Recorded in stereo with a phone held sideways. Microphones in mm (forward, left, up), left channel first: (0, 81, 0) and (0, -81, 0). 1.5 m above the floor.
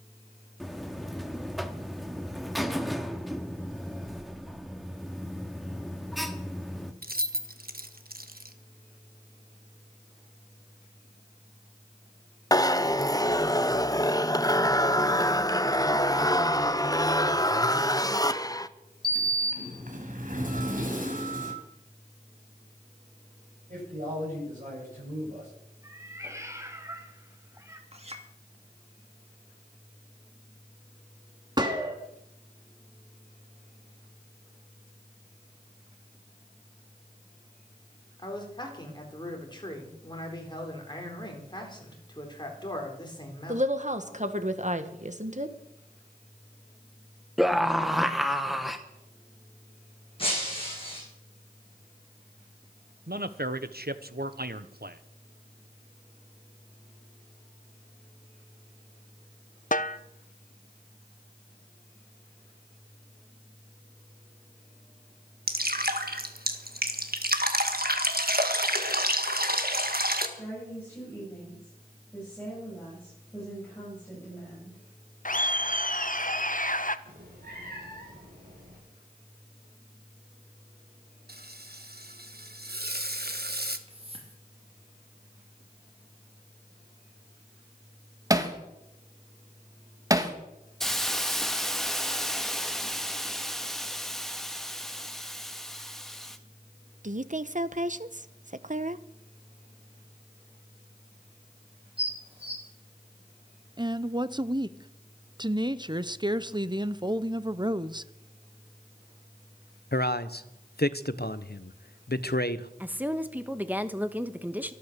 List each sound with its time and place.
0.6 s a buzzer: centre (ahead or behind), 1.3 m
7.0 s keys jangling: 65° right (ahead or behind), 1.2 m
12.5 s a zipper: 20° left (ahead or behind), 0.6 m
19.0 s a sliding door: 55° right (ahead or behind), 3.5 m
23.7 s a man speaking: 55° right (ahead or behind), 10 m
25.8 s a cat meowing: 20° right (ahead or behind), 2 m
27.9 s a clink: 40° right (ahead or behind), 2 m
31.6 s a gunshot: 25° right (ahead or behind), 2.5 m
38.2 s a man speaking: 25° left (ahead or behind), 4 m
43.5 s a woman speaking: 50° right (ahead or behind), 1.5 m
47.4 s a scream: centre (ahead or behind), 0.7 m
50.2 s breaking glass: 35° left (ahead or behind), 6 m
53.1 s a man speaking: 75° right (ahead or behind), 1.0 m
59.7 s a snare drum: 55° left (ahead or behind), 0.7 m
65.5 s dripping: 70° right (ahead or behind), 1.6 m
70.4 s a woman speaking: 10° left (ahead or behind), 9 m
75.2 s laughter: 55° left (ahead or behind), 1.0 m
77.1 s a cat meowing: 65° right (ahead or behind), 8 m
81.3 s frying: 75° right (ahead or behind), 1.2 m
83.9 s a whoosh: 35° right (ahead or behind), 2.5 m
88.3 s hammering: 20° right (ahead or behind), 1.5 m
90.8 s a hiss: centre (ahead or behind), 1.3 m
97.0 s a woman speaking: 50° right (ahead or behind), 0.7 m
102.0 s dishes clattering: 35° right (ahead or behind), 5.5 m
103.8 s a woman speaking: 25° right (ahead or behind), 0.6 m
109.9 s a man speaking: 80° left, 0.9 m
112.8 s a woman speaking: 10° right (ahead or behind), 1.1 m